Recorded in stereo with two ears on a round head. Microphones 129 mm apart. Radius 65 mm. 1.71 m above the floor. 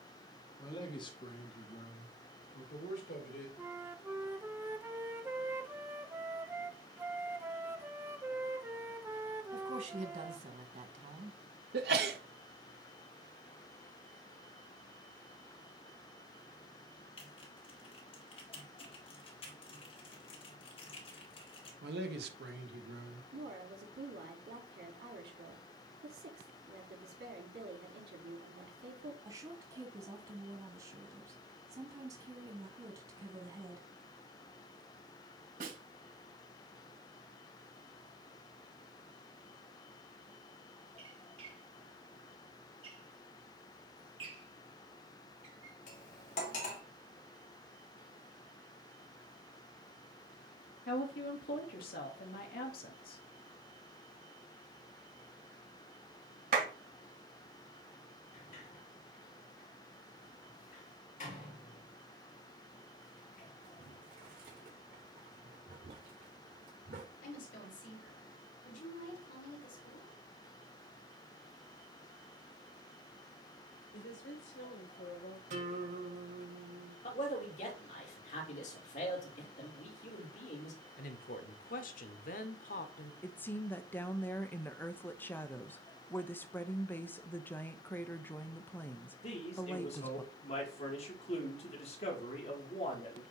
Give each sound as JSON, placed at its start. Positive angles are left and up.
{"t": 0.6, "sound": "a man speaking", "side_deg": 25, "distance_m": 1.6}
{"t": 3.6, "sound": "a flute", "side_deg": -15, "distance_m": 0.5}
{"t": 9.5, "sound": "a woman speaking", "side_deg": -50, "distance_m": 1.8}
{"t": 11.7, "sound": "a sneeze", "side_deg": -80, "distance_m": 0.8}
{"t": 17.2, "sound": "typing on a keyboard", "side_deg": 40, "distance_m": 1.9}
{"t": 21.8, "sound": "a man speaking", "side_deg": -80, "distance_m": 1.3}
{"t": 23.3, "sound": "a woman speaking", "side_deg": -85, "distance_m": 4.0}
{"t": 29.2, "sound": "a woman speaking", "side_deg": -35, "distance_m": 1.3}
{"t": 35.6, "sound": "a snare drum", "side_deg": -65, "distance_m": 4.5}
{"t": 41.0, "sound": "a squeak", "side_deg": -40, "distance_m": 1.8}
{"t": 45.9, "sound": "cutlery clinking", "side_deg": 55, "distance_m": 2.0}
{"t": 50.9, "sound": "a woman speaking", "side_deg": 70, "distance_m": 1.0}
{"t": 56.5, "sound": "a clap", "side_deg": -65, "distance_m": 3.0}
{"t": 58.3, "sound": "a sliding door", "side_deg": 55, "distance_m": 3.0}
{"t": 63.6, "sound": "boiling", "side_deg": -65, "distance_m": 2.5}
{"t": 67.2, "sound": "a woman speaking", "side_deg": 60, "distance_m": 3.5}
{"t": 73.9, "sound": "a woman speaking", "side_deg": 85, "distance_m": 1.8}
{"t": 75.5, "sound": "a guitar", "side_deg": -70, "distance_m": 4.5}
{"t": 77.0, "sound": "a man speaking", "side_deg": 50, "distance_m": 2.5}
{"t": 81.0, "sound": "a man speaking", "side_deg": 65, "distance_m": 0.9}
{"t": 83.2, "sound": "a woman speaking", "side_deg": 15, "distance_m": 0.6}
{"t": 89.2, "sound": "a man speaking", "side_deg": 45, "distance_m": 2.0}